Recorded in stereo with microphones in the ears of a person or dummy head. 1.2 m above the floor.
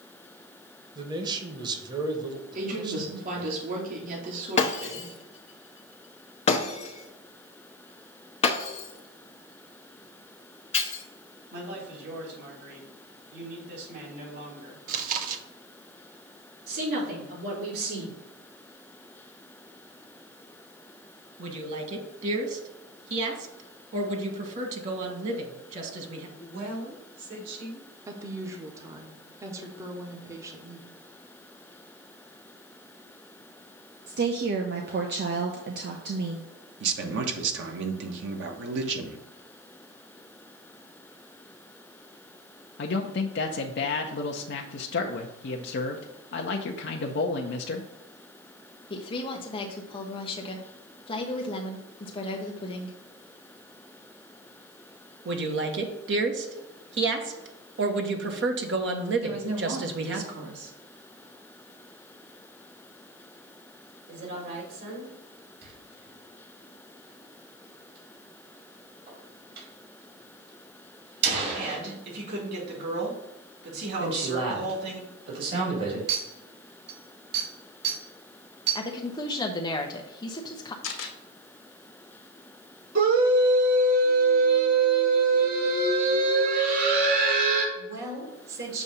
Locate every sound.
0.9 s a man speaking: 25° right (ahead or behind), 0.9 m
2.5 s a woman speaking: 55° right (ahead or behind), 3 m
4.6 s breaking glass: 35° left (ahead or behind), 1.0 m
11.5 s a man speaking: 65° right (ahead or behind), 3.5 m
14.9 s chewing: 45° right (ahead or behind), 0.7 m
16.7 s a woman speaking: 60° right (ahead or behind), 3.5 m
21.4 s a woman speaking: 40° right (ahead or behind), 1.5 m
26.4 s a woman speaking: 70° right (ahead or behind), 3 m
28.1 s a woman speaking: 15° right (ahead or behind), 0.6 m
34.1 s a woman speaking: 55° right (ahead or behind), 0.6 m
36.8 s a man speaking: 65° right (ahead or behind), 1.0 m
42.8 s a man speaking: 50° left (ahead or behind), 0.5 m
48.9 s a woman speaking: 25° left (ahead or behind), 0.7 m
55.2 s a woman speaking: 60° right (ahead or behind), 0.9 m
59.2 s a woman speaking: 80° right, 1.9 m
64.1 s a woman speaking: 70° right (ahead or behind), 3.5 m
65.6 s a door slam: 60° right (ahead or behind), 2.5 m
71.5 s a man speaking: 60° right (ahead or behind), 3 m
74.0 s a man speaking: 70° right (ahead or behind), 2.5 m
76.1 s a clink: 60° right (ahead or behind), 3 m
78.8 s a woman speaking: 20° left (ahead or behind), 0.7 m
80.8 s a camera shutter: 75° left (ahead or behind), 1.1 m
83.0 s a scream: 60° right (ahead or behind), 3.5 m
87.8 s a woman speaking: 60° right (ahead or behind), 1.4 m